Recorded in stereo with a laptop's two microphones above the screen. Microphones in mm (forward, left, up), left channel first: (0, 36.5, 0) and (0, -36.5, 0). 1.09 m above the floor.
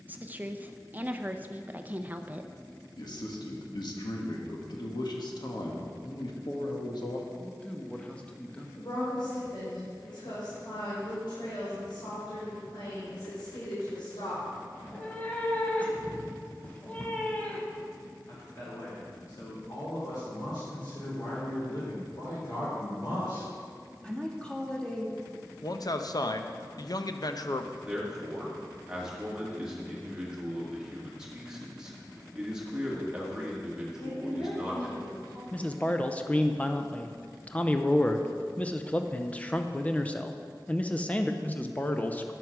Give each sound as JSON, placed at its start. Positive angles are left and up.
{"t": 0.1, "sound": "a woman speaking", "side_deg": -25, "distance_m": 0.5}
{"t": 3.0, "sound": "a man speaking", "side_deg": 65, "distance_m": 1.5}
{"t": 7.3, "sound": "a man speaking", "side_deg": 15, "distance_m": 1.0}
{"t": 8.8, "sound": "a woman speaking", "side_deg": 75, "distance_m": 4.5}
{"t": 14.8, "sound": "a cat meowing", "side_deg": 20, "distance_m": 1.5}
{"t": 18.3, "sound": "a man speaking", "side_deg": 50, "distance_m": 2.0}
{"t": 19.7, "sound": "a man speaking", "side_deg": 75, "distance_m": 3.5}
{"t": 24.0, "sound": "a woman speaking", "side_deg": 10, "distance_m": 2.5}
{"t": 25.6, "sound": "a man speaking", "side_deg": 55, "distance_m": 0.6}
{"t": 27.8, "sound": "a man speaking", "side_deg": -10, "distance_m": 1.9}
{"t": 34.0, "sound": "a woman speaking", "side_deg": 55, "distance_m": 3.0}
{"t": 35.5, "sound": "a man speaking", "side_deg": 20, "distance_m": 0.6}
{"t": 41.4, "sound": "a man speaking", "side_deg": 20, "distance_m": 1.1}